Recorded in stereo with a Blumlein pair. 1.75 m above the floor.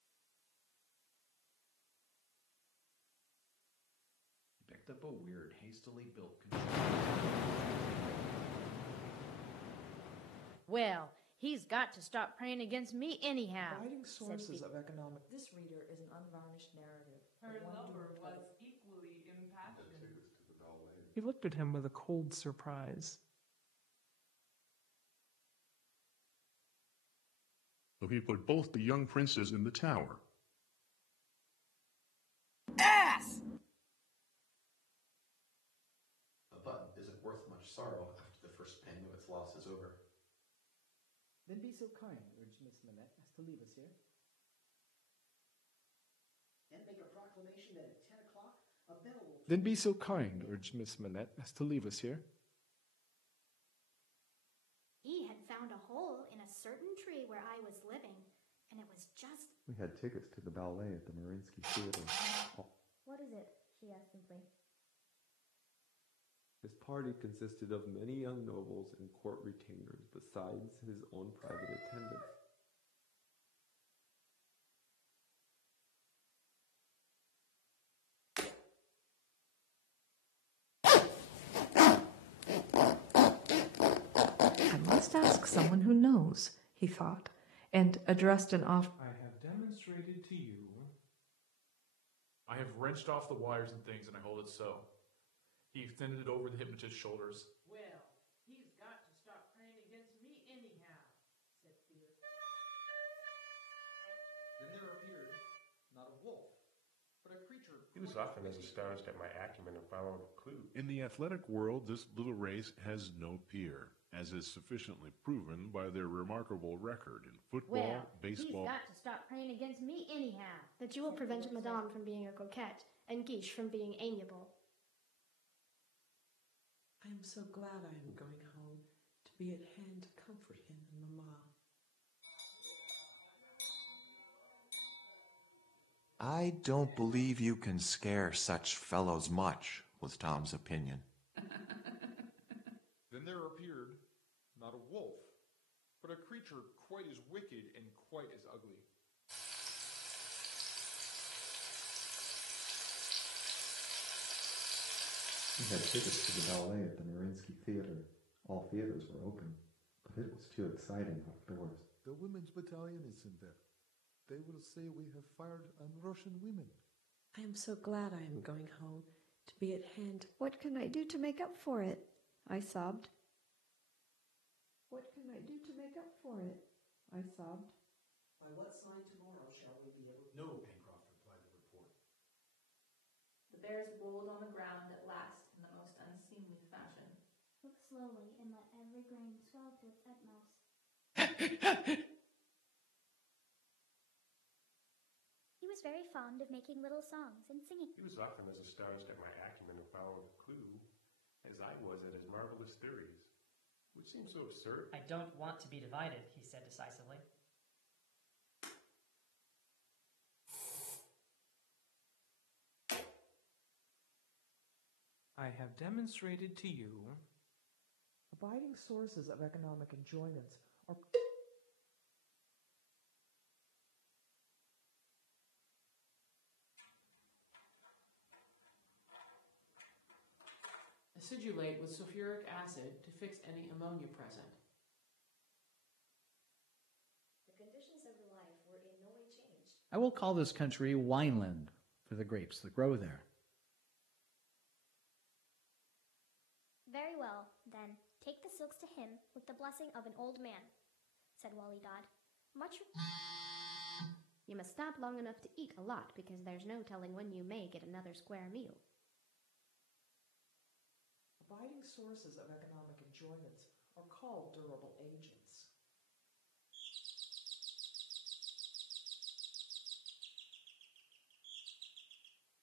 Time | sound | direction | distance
4.6 | a man speaking | 5° left | 2.5 m
6.5 | an explosion | 35° left | 1.2 m
10.7 | a woman speaking | 15° right | 0.6 m
13.6 | a woman speaking | 30° right | 1.5 m
15.3 | a woman speaking | 35° left | 2.5 m
17.4 | a woman speaking | 25° left | 7 m
19.6 | a man speaking | 45° left | 5 m
21.2 | a woman speaking | 15° right | 0.6 m
28.0 | a man speaking | 40° left | 0.5 m
32.7 | a shout | 10° left | 0.5 m
36.5 | a man speaking | 30° left | 6 m
41.5 | a man speaking | 50° right | 1.1 m
46.7 | a man speaking | 35° left | 4.5 m
49.5 | a man speaking | 5° left | 0.6 m
55.0 | a woman speaking | 50° right | 1.4 m
59.7 | a man speaking | 10° left | 0.9 m
61.6 | a camera shutter | 35° right | 1.6 m
63.1 | a woman speaking | straight ahead | 1.4 m
66.6 | a man speaking | 25° left | 1.0 m
71.4 | a cat meowing | 5° left | 4.5 m
78.4 | breaking glass | 5° right | 3 m
80.8 | a zipper | 55° left | 0.6 m
84.7 | a woman speaking | 25° right | 0.7 m
89.0 | a man speaking | 60° left | 1.0 m
92.5 | a man speaking | 50° right | 1.4 m
97.7 | a woman speaking | 5° right | 5 m
102.2 | a flute | 65° right | 1.3 m
104.6 | a man speaking | 50° left | 2 m
108.0 | a man speaking | 30° right | 2 m
110.8 | a man speaking | 25° right | 0.6 m
117.7 | a woman speaking | 30° right | 1.3 m
120.8 | a woman speaking | straight ahead | 1.8 m
127.0 | a woman speaking | 25° left | 2.5 m
132.2 | a bell | 65° left | 2.0 m
136.2 | a man speaking | 5° left | 0.7 m
141.4 | laughter | 65° right | 1.5 m
143.1 | a man speaking | 40° left | 1.3 m
149.3 | frying | 10° right | 4 m
155.6 | a man speaking | 10° left | 1.9 m
162.1 | a man speaking | 20° right | 1.1 m
167.3 | a woman speaking | 10° right | 1.3 m
170.4 | a woman speaking | 10° right | 0.8 m
174.9 | a woman speaking | 10° left | 1.6 m
178.4 | a woman speaking | 70° left | 4.5 m
180.3 | a man speaking | 15° left | 5.5 m
183.5 | a woman speaking | 55° left | 4 m
187.6 | a woman speaking | 15° left | 3.5 m
191.2 | breathing | 5° left | 0.9 m
195.6 | a woman speaking | 45° right | 0.7 m
198.0 | a man speaking | 65° left | 1.2 m
204.9 | a man speaking | 30° right | 2 m
208.6 | breaking glass | 45° left | 3.5 m
210.5 | a hiss | 5° left | 5 m
212.9 | breaking glass | 60° left | 2.5 m
215.4 | a man speaking | 50° left | 0.7 m
218.3 | a woman speaking | 60° right | 0.5 m
221.1 | a cowbell | 15° right | 2.5 m
226.8 | scissors | 70° left | 1.1 m
231.2 | a woman speaking | 40° left | 3 m
237.5 | a woman speaking | 30° left | 6.5 m
239.9 | a man speaking | 10° right | 0.6 m
246.9 | a woman speaking | 45° left | 1.0 m
252.9 | a phone buzzing | 5° left | 5 m
254.5 | a woman speaking | 15° right | 0.7 m
261.4 | a woman speaking | 45° left | 3 m
266.7 | a doorbell | 40° right | 1.7 m